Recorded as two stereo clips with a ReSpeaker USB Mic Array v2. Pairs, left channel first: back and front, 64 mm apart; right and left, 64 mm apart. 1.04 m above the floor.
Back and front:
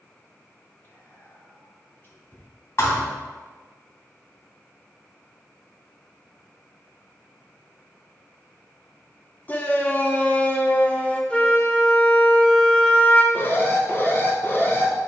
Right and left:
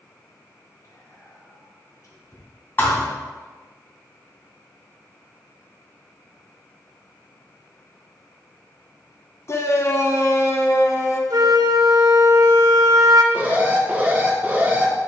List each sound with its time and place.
0.8 s whispering: 125° right, 2.0 m
2.8 s a thud: 140° right, 2.5 m
9.5 s a shout: 125° right, 0.7 m
11.3 s a flute: 105° left, 1.0 m
13.3 s an alarm: 140° left, 1.3 m